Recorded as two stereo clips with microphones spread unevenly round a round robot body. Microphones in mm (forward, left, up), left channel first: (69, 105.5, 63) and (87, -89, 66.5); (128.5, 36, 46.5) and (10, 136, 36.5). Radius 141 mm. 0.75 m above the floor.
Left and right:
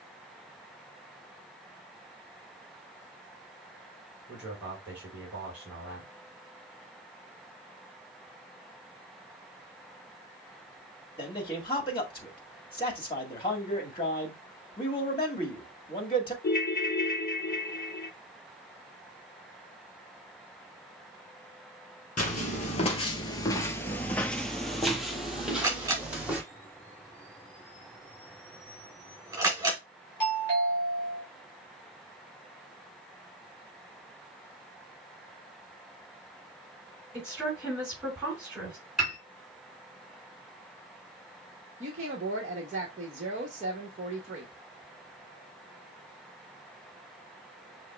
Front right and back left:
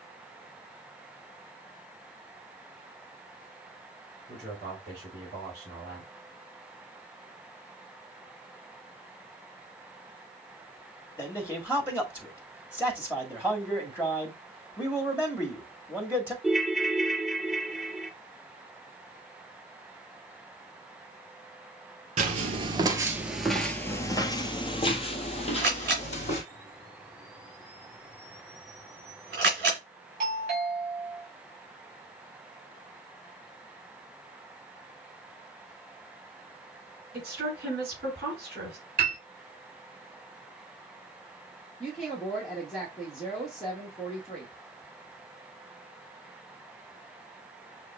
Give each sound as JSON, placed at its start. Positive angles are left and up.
{"t": 4.3, "sound": "a man speaking", "azimuth_deg": -170, "distance_m": 2.5}
{"t": 11.2, "sound": "a man speaking", "azimuth_deg": 35, "distance_m": 1.8}
{"t": 16.4, "sound": "a ringtone", "azimuth_deg": 50, "distance_m": 0.7}
{"t": 22.2, "sound": "footsteps", "azimuth_deg": 140, "distance_m": 0.9}
{"t": 25.6, "sound": "a camera shutter", "azimuth_deg": -160, "distance_m": 3.0}
{"t": 30.2, "sound": "a doorbell", "azimuth_deg": -165, "distance_m": 3.5}
{"t": 37.1, "sound": "a woman speaking", "azimuth_deg": -170, "distance_m": 4.0}
{"t": 39.0, "sound": "a piano", "azimuth_deg": -175, "distance_m": 2.5}
{"t": 41.8, "sound": "a woman speaking", "azimuth_deg": -130, "distance_m": 1.1}